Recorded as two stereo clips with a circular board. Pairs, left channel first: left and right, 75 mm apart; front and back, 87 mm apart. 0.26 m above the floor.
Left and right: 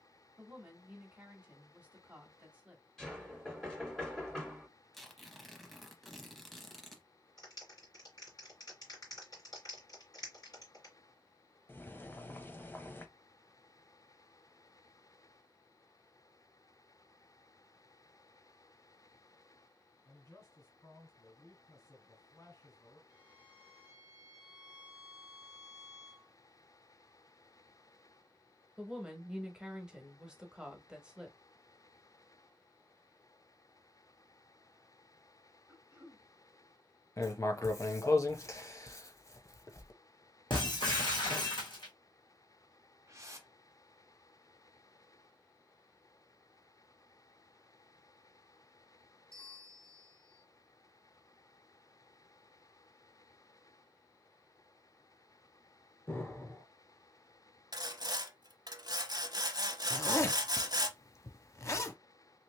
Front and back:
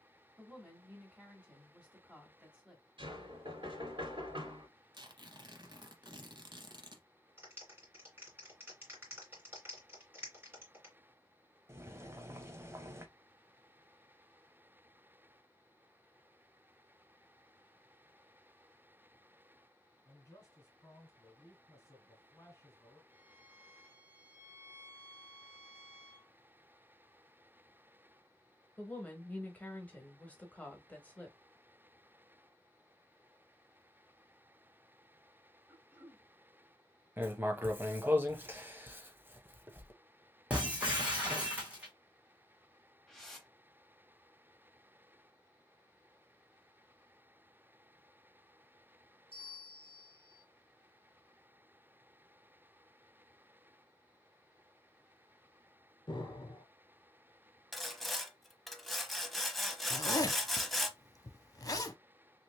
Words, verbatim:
A woman, Nina Carrington, was the cog that slipped. And just as prone to the weakness of the flesh as the The woman, Nina Carrington, was the cog that slipped. There's marker opening and closing.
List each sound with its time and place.
0.4 s a woman speaking: 135° right, 1.3 m
3.0 s knocking: 175° left, 1.6 m
4.9 s tearing paper: straight behind, 0.7 m
7.4 s a clap: 115° left, 2.5 m
11.7 s boiling: 140° left, 0.5 m
20.1 s a man speaking: 50° left, 2 m
23.1 s a violin: 150° right, 1.6 m
28.8 s a woman speaking: 30° right, 1.0 m
35.7 s throat clearing: 135° right, 1.1 m
37.2 s writing: 120° left, 0.6 m
40.5 s breaking glass: 105° left, 1.4 m
43.1 s a whoosh: 85° right, 0.8 m
49.3 s a bell: 170° left, 0.7 m
56.1 s an explosion: 30° left, 0.7 m
57.7 s sawing: 90° right, 0.6 m
59.9 s a zipper: 45° left, 0.5 m